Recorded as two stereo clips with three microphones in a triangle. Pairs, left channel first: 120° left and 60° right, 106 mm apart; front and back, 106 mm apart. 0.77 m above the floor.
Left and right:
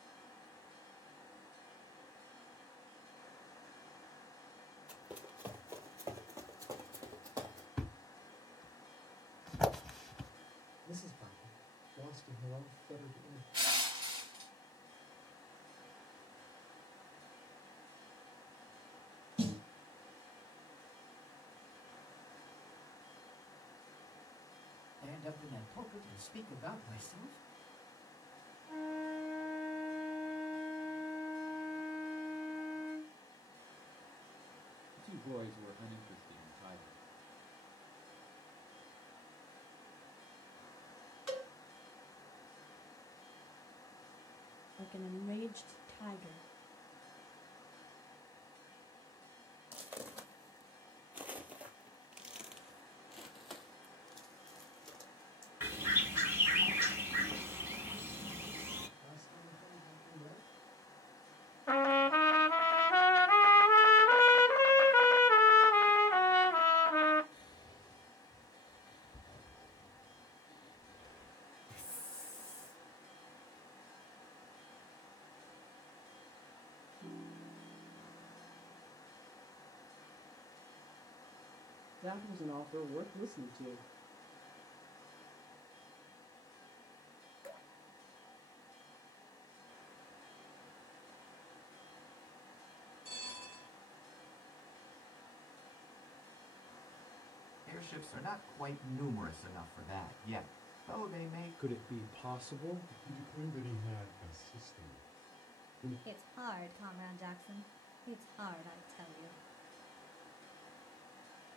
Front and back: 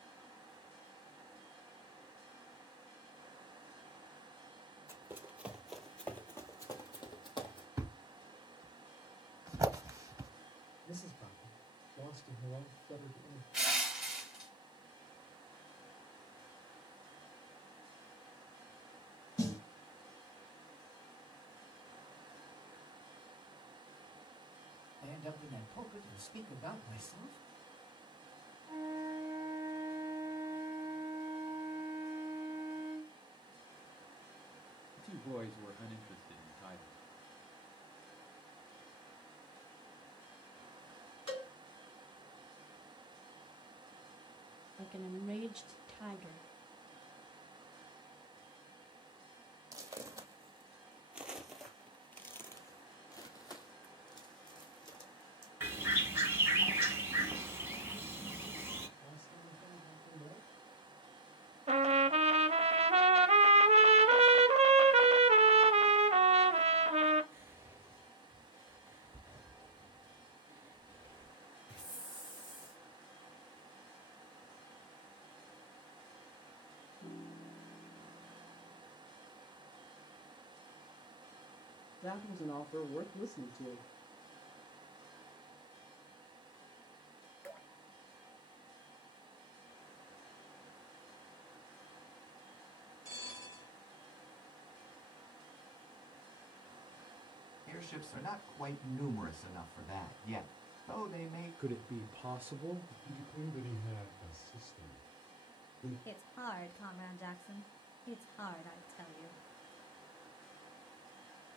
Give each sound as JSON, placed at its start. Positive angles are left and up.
{"t": 4.9, "sound": "running footsteps", "azimuth_deg": -130, "distance_m": 1.0}
{"t": 7.8, "sound": "a thud", "azimuth_deg": -155, "distance_m": 0.7}
{"t": 10.8, "sound": "a man speaking", "azimuth_deg": 0, "distance_m": 2.0}
{"t": 13.5, "sound": "crushing", "azimuth_deg": -95, "distance_m": 1.5}
{"t": 19.4, "sound": "a snare drum", "azimuth_deg": -55, "distance_m": 0.8}
{"t": 25.0, "sound": "a man speaking", "azimuth_deg": 40, "distance_m": 4.0}
{"t": 28.7, "sound": "a flute", "azimuth_deg": -135, "distance_m": 0.9}
{"t": 35.0, "sound": "a man speaking", "azimuth_deg": -90, "distance_m": 0.8}
{"t": 41.3, "sound": "a cowbell", "azimuth_deg": 30, "distance_m": 3.0}
{"t": 44.8, "sound": "a woman speaking", "azimuth_deg": 105, "distance_m": 0.9}
{"t": 49.7, "sound": "footsteps", "azimuth_deg": -130, "distance_m": 1.3}
{"t": 55.6, "sound": "a bird", "azimuth_deg": -120, "distance_m": 0.9}
{"t": 59.0, "sound": "a man speaking", "azimuth_deg": 25, "distance_m": 4.0}
{"t": 61.7, "sound": "a trumpet", "azimuth_deg": -175, "distance_m": 0.5}
{"t": 67.3, "sound": "whispering", "azimuth_deg": 125, "distance_m": 0.6}
{"t": 71.7, "sound": "a hiss", "azimuth_deg": 35, "distance_m": 3.0}
{"t": 77.0, "sound": "a piano", "azimuth_deg": -10, "distance_m": 1.4}
{"t": 82.0, "sound": "a woman speaking", "azimuth_deg": -45, "distance_m": 0.7}
{"t": 87.4, "sound": "dripping", "azimuth_deg": 65, "distance_m": 2.5}
{"t": 93.0, "sound": "a bell", "azimuth_deg": 55, "distance_m": 1.9}
{"t": 97.7, "sound": "a man speaking", "azimuth_deg": 50, "distance_m": 4.5}
{"t": 101.6, "sound": "a man speaking", "azimuth_deg": -125, "distance_m": 0.6}
{"t": 103.0, "sound": "a man speaking", "azimuth_deg": 25, "distance_m": 3.0}
{"t": 106.0, "sound": "a woman speaking", "azimuth_deg": -40, "distance_m": 0.7}